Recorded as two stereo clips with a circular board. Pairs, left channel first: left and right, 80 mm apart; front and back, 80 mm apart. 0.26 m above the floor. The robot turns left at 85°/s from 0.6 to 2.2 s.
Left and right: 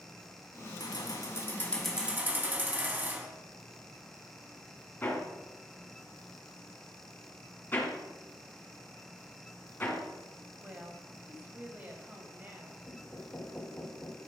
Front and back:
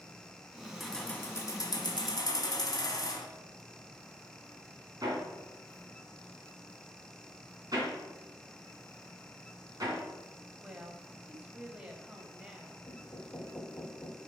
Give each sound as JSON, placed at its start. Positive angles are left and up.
{"t": 0.8, "sound": "keys jangling", "azimuth_deg": 95, "distance_m": 1.3}
{"t": 5.0, "sound": "hammering", "azimuth_deg": 150, "distance_m": 2.5}
{"t": 10.6, "sound": "a woman speaking", "azimuth_deg": -120, "distance_m": 0.9}
{"t": 12.9, "sound": "knocking", "azimuth_deg": 35, "distance_m": 0.8}